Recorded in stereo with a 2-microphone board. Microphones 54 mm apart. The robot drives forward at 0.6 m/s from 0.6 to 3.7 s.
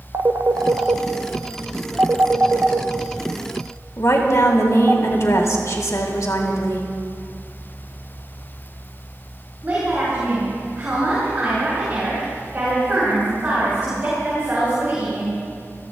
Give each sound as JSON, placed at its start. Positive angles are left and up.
{"t": 0.1, "sound": "a phone ringing", "side_deg": -60, "distance_m": 0.9}
{"t": 4.0, "sound": "a woman speaking", "side_deg": 65, "distance_m": 3.0}
{"t": 9.6, "sound": "a woman speaking", "side_deg": -30, "distance_m": 6.5}